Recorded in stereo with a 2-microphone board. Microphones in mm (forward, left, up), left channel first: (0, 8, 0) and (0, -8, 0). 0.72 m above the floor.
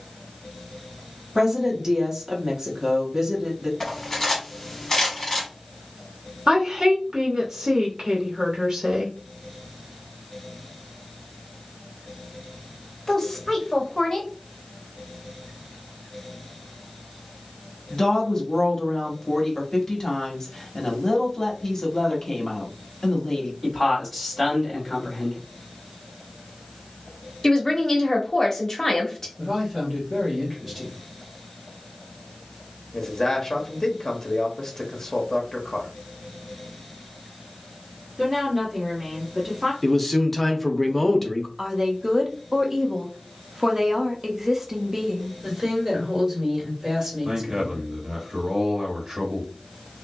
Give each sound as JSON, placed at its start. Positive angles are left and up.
{"t": 1.4, "sound": "a woman speaking", "side_deg": -40, "distance_m": 1.0}
{"t": 3.8, "sound": "cutlery clinking", "side_deg": 30, "distance_m": 1.2}
{"t": 6.5, "sound": "a woman speaking", "side_deg": -50, "distance_m": 0.7}
{"t": 13.1, "sound": "a woman speaking", "side_deg": 25, "distance_m": 0.9}
{"t": 17.9, "sound": "a woman speaking", "side_deg": 35, "distance_m": 0.9}
{"t": 23.6, "sound": "a man speaking", "side_deg": 5, "distance_m": 2.0}
{"t": 27.4, "sound": "a woman speaking", "side_deg": 30, "distance_m": 0.8}
{"t": 29.4, "sound": "a man speaking", "side_deg": 5, "distance_m": 1.4}
{"t": 32.9, "sound": "a man speaking", "side_deg": 30, "distance_m": 0.8}
{"t": 38.2, "sound": "a woman speaking", "side_deg": -20, "distance_m": 1.6}
{"t": 39.8, "sound": "a man speaking", "side_deg": 10, "distance_m": 0.5}
{"t": 41.6, "sound": "a woman speaking", "side_deg": -25, "distance_m": 0.6}
{"t": 45.4, "sound": "a woman speaking", "side_deg": -25, "distance_m": 1.9}
{"t": 47.2, "sound": "a man speaking", "side_deg": -45, "distance_m": 1.5}